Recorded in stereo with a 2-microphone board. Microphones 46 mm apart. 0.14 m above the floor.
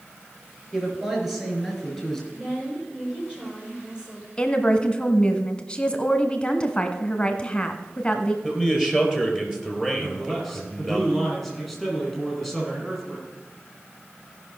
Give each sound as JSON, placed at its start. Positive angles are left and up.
{"t": 0.7, "sound": "a man speaking", "side_deg": -15, "distance_m": 3.5}
{"t": 2.3, "sound": "a woman speaking", "side_deg": -20, "distance_m": 4.0}
{"t": 4.4, "sound": "a woman speaking", "side_deg": 20, "distance_m": 1.1}
{"t": 8.4, "sound": "a man speaking", "side_deg": -10, "distance_m": 3.0}
{"t": 10.0, "sound": "a man speaking", "side_deg": -5, "distance_m": 5.0}